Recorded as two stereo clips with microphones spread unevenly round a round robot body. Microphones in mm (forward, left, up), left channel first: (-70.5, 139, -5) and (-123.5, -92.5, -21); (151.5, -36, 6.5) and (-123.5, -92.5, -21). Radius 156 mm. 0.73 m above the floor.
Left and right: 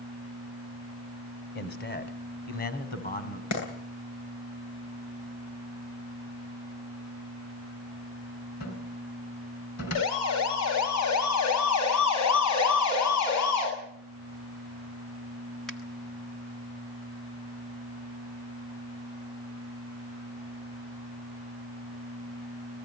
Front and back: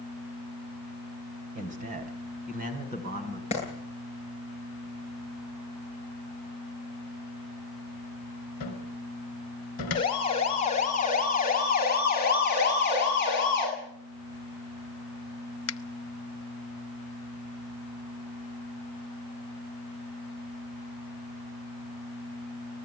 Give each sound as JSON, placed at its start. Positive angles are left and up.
{"t": 1.6, "sound": "a man speaking", "azimuth_deg": 120, "distance_m": 3.5}
{"t": 3.5, "sound": "a clap", "azimuth_deg": 85, "distance_m": 9.5}
{"t": 8.6, "sound": "a cupboard door", "azimuth_deg": 30, "distance_m": 4.0}
{"t": 9.9, "sound": "a siren", "azimuth_deg": 80, "distance_m": 5.5}
{"t": 15.7, "sound": "a finger snap", "azimuth_deg": -15, "distance_m": 1.2}